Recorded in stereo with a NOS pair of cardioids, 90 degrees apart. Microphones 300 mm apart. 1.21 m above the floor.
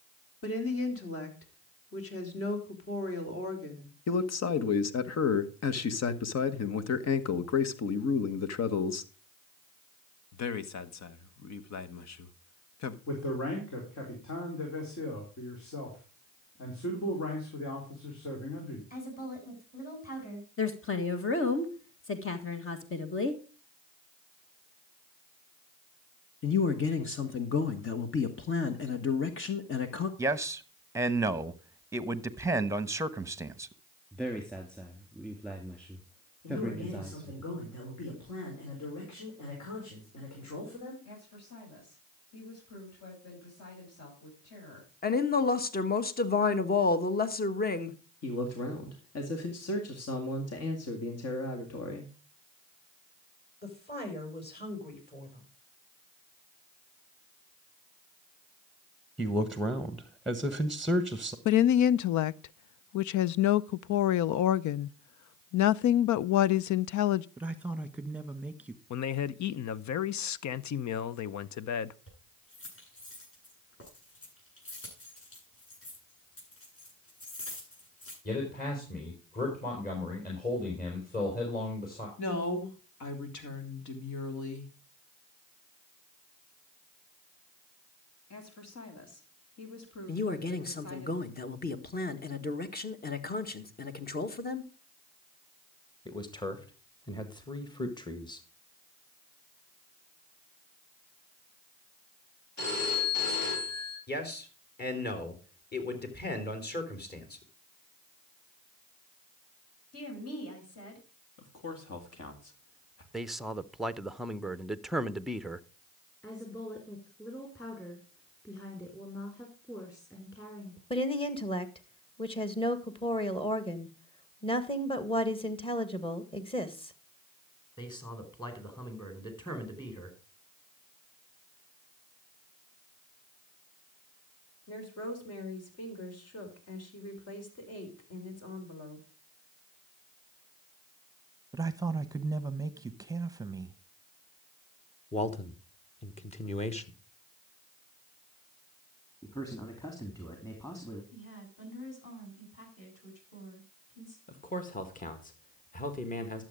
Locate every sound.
0.4 s a woman speaking: 45° left, 4 m
4.1 s a man speaking: 55° left, 1.3 m
10.3 s a man speaking: 60° left, 1.2 m
13.1 s a man speaking: 55° left, 4 m
18.9 s a woman speaking: 30° left, 8.5 m
20.6 s a woman speaking: 45° left, 1.7 m
26.4 s a man speaking: 40° left, 1.2 m
30.2 s a man speaking: 10° right, 1.0 m
34.1 s a man speaking: 5° left, 3 m
36.4 s a man speaking: 60° left, 5 m
41.0 s a woman speaking: 50° left, 8 m
45.0 s a woman speaking: 30° left, 1.3 m
48.2 s a man speaking: 50° left, 2 m
53.6 s a woman speaking: 30° left, 6 m
59.2 s a man speaking: straight ahead, 1.2 m
61.5 s a woman speaking: 65° left, 0.5 m
67.4 s a man speaking: 5° right, 1.7 m
68.9 s a man speaking: 60° left, 0.7 m
72.1 s keys jangling: 45° left, 9.5 m
78.2 s a man speaking: 30° left, 4 m
82.2 s a woman speaking: 65° left, 3.5 m
88.3 s a woman speaking: 55° left, 3 m
90.1 s a man speaking: 30° left, 1.7 m
96.0 s a man speaking: 15° left, 1.7 m
102.6 s a phone ringing: 55° left, 6 m
104.1 s a man speaking: 30° left, 3.5 m
109.9 s a woman speaking: 50° left, 6.5 m
111.4 s a man speaking: 50° left, 2.5 m
113.1 s a man speaking: straight ahead, 0.7 m
116.2 s a woman speaking: 10° left, 4 m
120.9 s a woman speaking: 15° left, 1.8 m
127.8 s a man speaking: 15° left, 4.5 m
134.7 s a woman speaking: 50° left, 4.5 m
141.5 s a man speaking: 10° right, 1.0 m
145.1 s a man speaking: 20° left, 1.3 m
149.2 s a man speaking: 10° left, 3 m
151.1 s a woman speaking: 40° left, 8 m
154.3 s a man speaking: 25° left, 1.9 m